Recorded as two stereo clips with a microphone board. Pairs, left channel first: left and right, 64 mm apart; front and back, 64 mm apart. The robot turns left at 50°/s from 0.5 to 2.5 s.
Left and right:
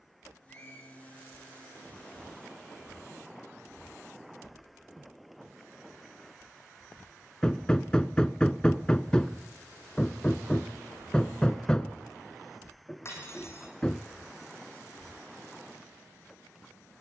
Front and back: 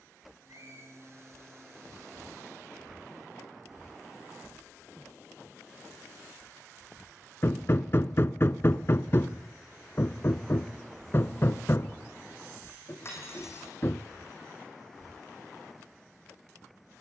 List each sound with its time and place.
0.5 s a squeak: 150° left, 6 m; by 0.9 s 130° left, 6 m
7.4 s hammering: 20° left, 0.6 m
13.1 s cutlery clinking: 45° left, 5.5 m